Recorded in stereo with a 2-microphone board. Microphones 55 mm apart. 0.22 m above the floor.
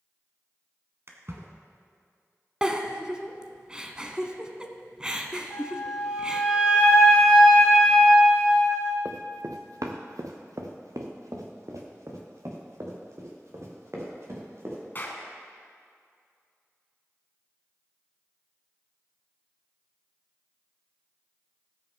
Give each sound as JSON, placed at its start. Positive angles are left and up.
{"t": 1.1, "sound": "a splash", "side_deg": -50, "distance_m": 1.4}
{"t": 2.6, "sound": "a giggle", "side_deg": -15, "distance_m": 0.8}
{"t": 5.5, "sound": "a flute", "side_deg": -5, "distance_m": 4.5}
{"t": 9.1, "sound": "running footsteps", "side_deg": -75, "distance_m": 1.3}
{"t": 14.9, "sound": "a clap", "side_deg": 40, "distance_m": 1.9}